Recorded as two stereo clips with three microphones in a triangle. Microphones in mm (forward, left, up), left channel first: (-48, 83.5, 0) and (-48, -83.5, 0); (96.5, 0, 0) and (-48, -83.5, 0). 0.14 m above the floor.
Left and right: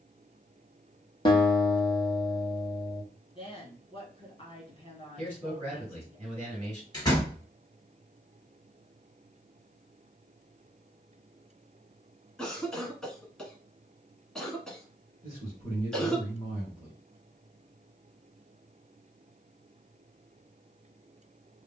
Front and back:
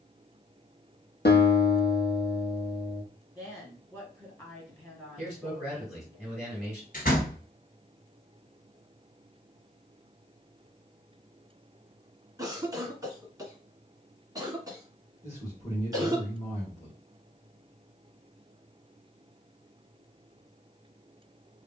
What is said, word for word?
Then, what could I depend on Pierce to spoke go against rapidly and with him? animation. This was putting it very mildly.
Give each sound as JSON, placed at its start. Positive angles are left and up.
{"t": 1.2, "sound": "a guitar", "azimuth_deg": 30, "distance_m": 1.1}
{"t": 3.4, "sound": "a woman speaking", "azimuth_deg": 85, "distance_m": 1.8}
{"t": 5.2, "sound": "a man speaking", "azimuth_deg": -60, "distance_m": 2.0}
{"t": 6.9, "sound": "a door slam", "azimuth_deg": 30, "distance_m": 1.8}
{"t": 12.4, "sound": "a cough", "azimuth_deg": 170, "distance_m": 1.2}
{"t": 15.2, "sound": "a man speaking", "azimuth_deg": 60, "distance_m": 1.6}